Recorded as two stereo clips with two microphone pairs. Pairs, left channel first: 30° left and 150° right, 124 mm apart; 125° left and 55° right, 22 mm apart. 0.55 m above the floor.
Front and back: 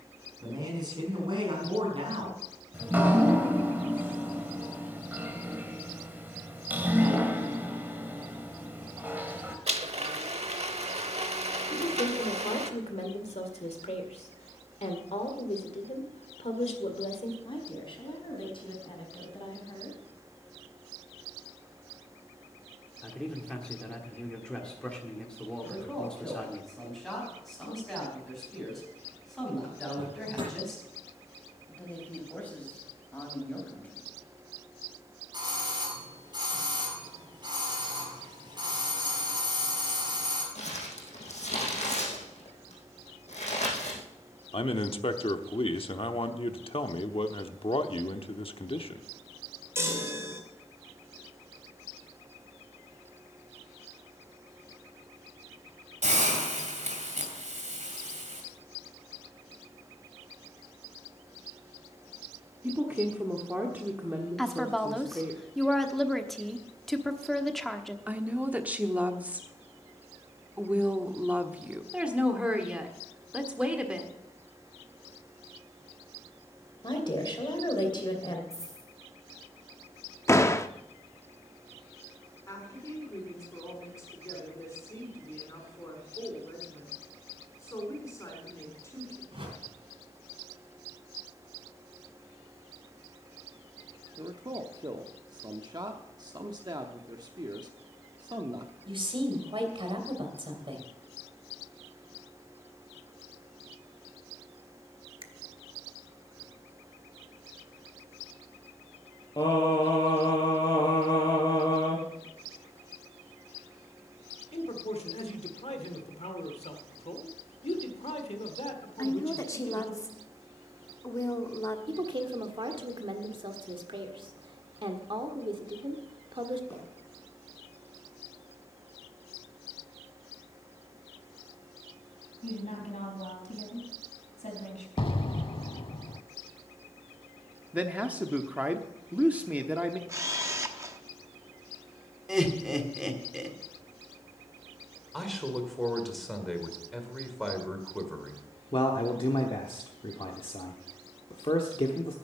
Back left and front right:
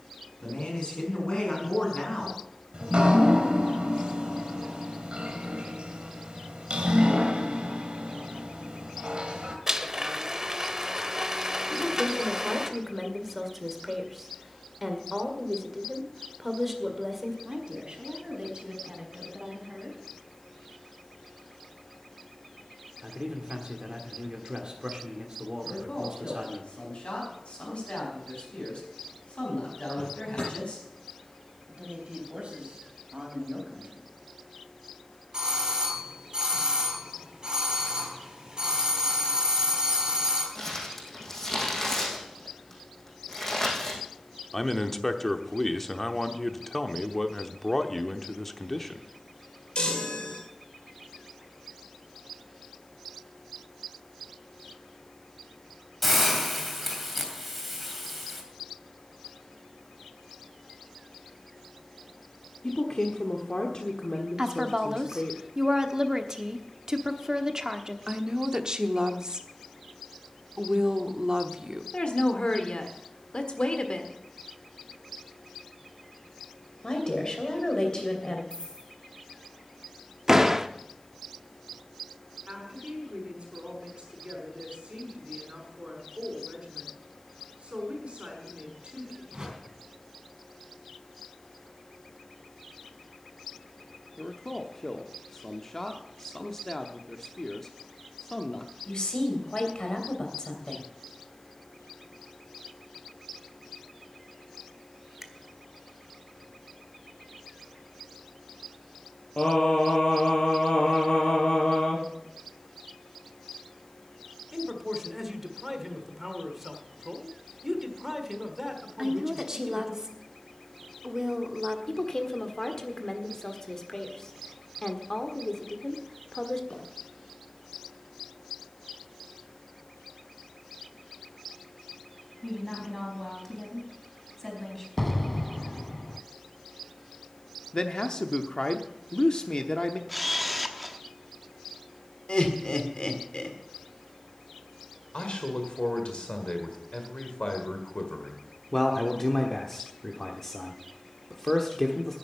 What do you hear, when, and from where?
0.4 s a man speaking: 150° left, 5.5 m; by 2.4 s 175° left, 5 m
2.7 s dripping: 75° right, 2.0 m
9.7 s a blender: 115° right, 0.8 m
11.7 s a woman speaking: 25° left, 2.0 m
17.4 s a woman speaking: 15° right, 3.5 m
23.0 s a man speaking: 50° right, 1.9 m
25.6 s a man speaking: 120° left, 5 m
30.0 s a drawer: 160° left, 6.5 m
31.7 s a man speaking: 45° right, 4 m
35.3 s a doorbell: 100° right, 4.5 m
40.5 s crumpling: 55° left, 4 m
44.5 s a man speaking: 45° left, 0.9 m
49.8 s a chime: 145° left, 2.5 m
56.0 s a hiss: 140° right, 2.5 m
62.6 s a woman speaking: 140° left, 1.2 m
64.4 s a woman speaking: 55° right, 1.1 m
68.1 s a woman speaking: 75° right, 1.0 m
71.9 s a woman speaking: 130° left, 1.4 m
76.8 s a woman speaking: 80° left, 3 m
78.5 s a dropped coin: 145° left, 7 m
80.3 s a door slam: 15° right, 0.6 m
82.5 s a woman speaking: 35° right, 5 m
89.3 s a whoosh: 105° right, 3.5 m
94.2 s a man speaking: 175° right, 0.8 m
98.9 s a woman speaking: 170° left, 2.5 m
105.2 s a finger snap: 125° right, 1.1 m
109.4 s singing: 90° left, 4 m
114.5 s a man speaking: 15° left, 1.6 m
119.0 s a woman speaking: 20° right, 1.5 m
121.9 s a woman speaking: 175° left, 1.5 m
126.7 s a bird: 100° left, 5.5 m
132.4 s a woman speaking: 50° left, 4 m
135.0 s an explosion: 40° left, 0.5 m
137.7 s a man speaking: 135° left, 0.8 m
140.1 s a camera shutter: 125° right, 0.9 m
142.3 s laughter: 125° left, 1.7 m
145.1 s a man speaking: 120° left, 1.8 m
148.7 s a man speaking: 60° left, 1.1 m